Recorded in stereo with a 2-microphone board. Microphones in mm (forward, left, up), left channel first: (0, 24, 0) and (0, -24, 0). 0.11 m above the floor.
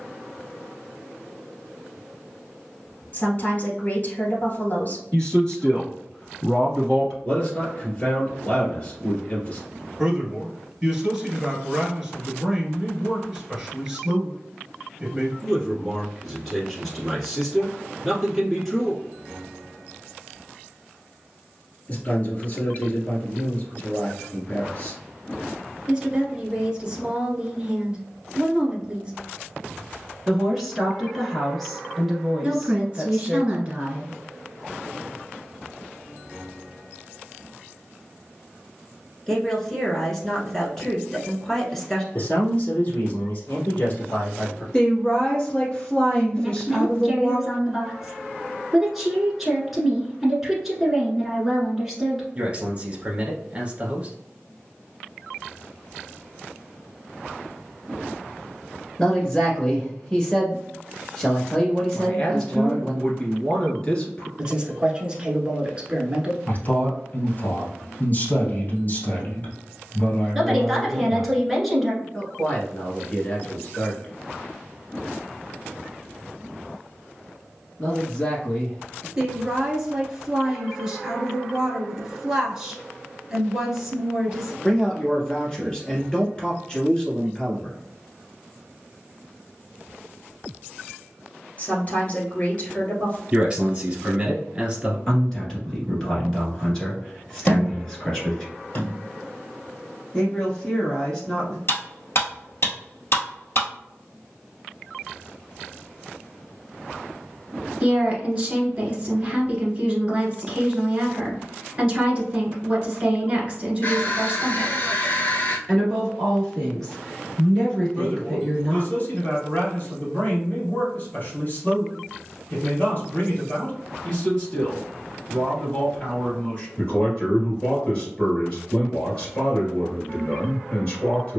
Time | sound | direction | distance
3.1 | a woman speaking | 40° left (ahead or behind) | 1.7 m
5.1 | a man speaking | 20° left (ahead or behind) | 1.8 m
7.2 | a man speaking | 25° left (ahead or behind) | 1.8 m
10.0 | a man speaking | 5° right (ahead or behind) | 1.5 m
15.4 | a man speaking | 5° left (ahead or behind) | 1.1 m
21.9 | a man speaking | 40° left (ahead or behind) | 1.3 m
25.9 | a woman speaking | 15° right (ahead or behind) | 1.5 m
30.3 | a woman speaking | centre (ahead or behind) | 1.3 m
32.4 | a woman speaking | 20° right (ahead or behind) | 1.8 m
39.3 | a woman speaking | 10° left (ahead or behind) | 1.1 m
42.1 | a man speaking | 30° left (ahead or behind) | 1.6 m
44.7 | a woman speaking | 20° left (ahead or behind) | 1.7 m
46.4 | a woman speaking | 5° right (ahead or behind) | 1.3 m
52.4 | a man speaking | 30° right (ahead or behind) | 1.2 m
59.0 | a man speaking | 20° left (ahead or behind) | 1.5 m
61.9 | a man speaking | 20° left (ahead or behind) | 1.3 m
64.4 | a man speaking | 20° right (ahead or behind) | 1.1 m
66.5 | a man speaking | 45° left (ahead or behind) | 1.7 m
70.3 | a woman speaking | centre (ahead or behind) | 1.2 m
72.0 | a man speaking | 30° left (ahead or behind) | 1.4 m
77.8 | a man speaking | 5° left (ahead or behind) | 1.7 m
79.2 | a woman speaking | 10° right (ahead or behind) | 1.2 m
84.6 | a man speaking | 20° left (ahead or behind) | 1.6 m
91.6 | a woman speaking | 35° left (ahead or behind) | 1.6 m
93.3 | a man speaking | 25° right (ahead or behind) | 1.5 m
95.1 | a man speaking | 10° left (ahead or behind) | 1.8 m
97.5 | a thud | 55° left (ahead or behind) | 1.4 m
100.1 | a woman speaking | 20° left (ahead or behind) | 1.1 m
101.7 | cutlery clinking | 55° left (ahead or behind) | 1.6 m
107.8 | a woman speaking | 20° right (ahead or behind) | 1.5 m
113.8 | crushing | 45° left (ahead or behind) | 0.6 m
115.7 | a woman speaking | 10° left (ahead or behind) | 1.7 m
118.0 | a man speaking | 40° left (ahead or behind) | 1.9 m
124.0 | a man speaking | 25° left (ahead or behind) | 1.8 m
126.8 | a man speaking | 30° left (ahead or behind) | 1.8 m